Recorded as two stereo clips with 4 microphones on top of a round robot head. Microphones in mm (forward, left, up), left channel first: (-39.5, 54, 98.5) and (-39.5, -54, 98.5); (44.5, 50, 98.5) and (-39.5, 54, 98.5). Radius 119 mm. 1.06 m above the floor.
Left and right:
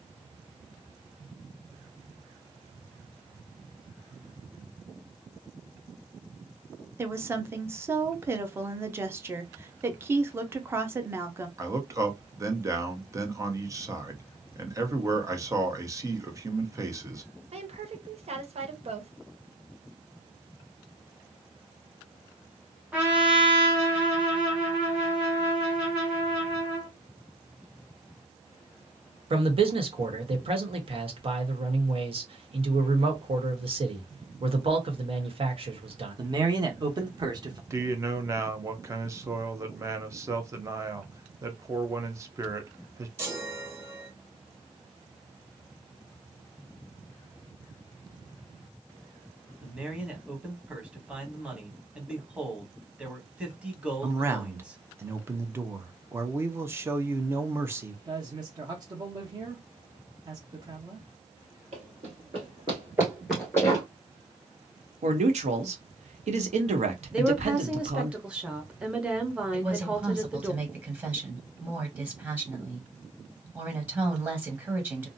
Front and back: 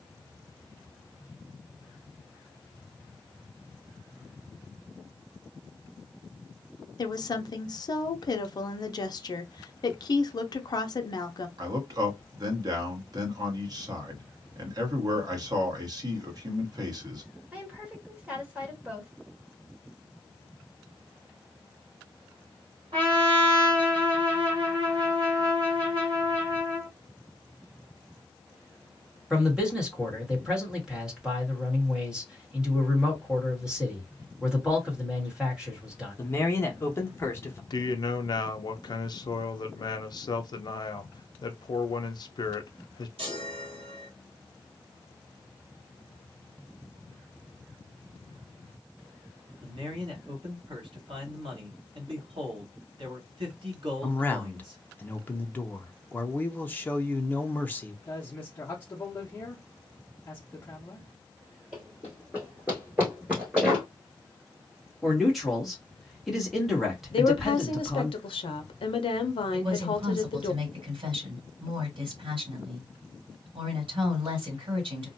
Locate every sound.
7.0 s a woman speaking: 25° right, 0.7 m
11.6 s a man speaking: 150° right, 1.1 m
17.5 s a woman speaking: 105° right, 1.2 m
22.9 s a trumpet: 165° right, 0.7 m
29.3 s a man speaking: 100° right, 1.2 m
36.2 s a man speaking: 55° right, 1.1 m
37.7 s a man speaking: 30° right, 0.6 m
43.2 s a chime: 155° right, 0.9 m
49.6 s a man speaking: 170° right, 1.5 m
54.0 s a man speaking: 50° right, 0.8 m
58.0 s a woman speaking: 60° right, 1.0 m
61.7 s running footsteps: 95° right, 1.5 m; by 63.9 s 115° left, 1.1 m
65.0 s a man speaking: 90° right, 1.0 m
67.1 s a woman speaking: 10° right, 0.7 m
69.5 s a woman speaking: 165° right, 1.5 m